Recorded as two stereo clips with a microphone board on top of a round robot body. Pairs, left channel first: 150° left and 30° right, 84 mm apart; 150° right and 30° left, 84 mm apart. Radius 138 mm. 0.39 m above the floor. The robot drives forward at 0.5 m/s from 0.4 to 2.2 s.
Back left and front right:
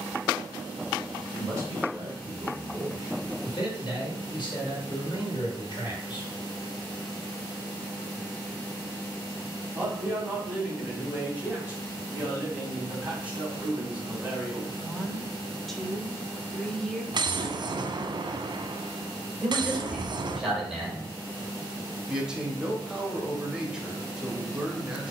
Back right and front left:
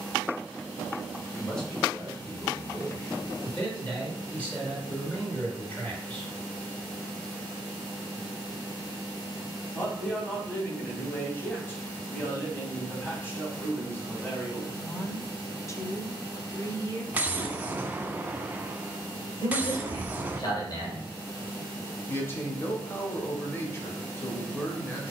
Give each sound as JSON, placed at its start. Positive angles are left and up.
{"t": 1.3, "sound": "a man speaking", "azimuth_deg": -65, "distance_m": 1.9}
{"t": 3.4, "sound": "a man speaking", "azimuth_deg": 140, "distance_m": 2.0}
{"t": 9.7, "sound": "a man speaking", "azimuth_deg": -95, "distance_m": 2.0}
{"t": 14.7, "sound": "a woman speaking", "azimuth_deg": -125, "distance_m": 1.0}
{"t": 17.1, "sound": "an explosion", "azimuth_deg": -40, "distance_m": 0.6}
{"t": 19.4, "sound": "a man speaking", "azimuth_deg": -115, "distance_m": 1.9}
{"t": 22.1, "sound": "a man speaking", "azimuth_deg": -105, "distance_m": 1.2}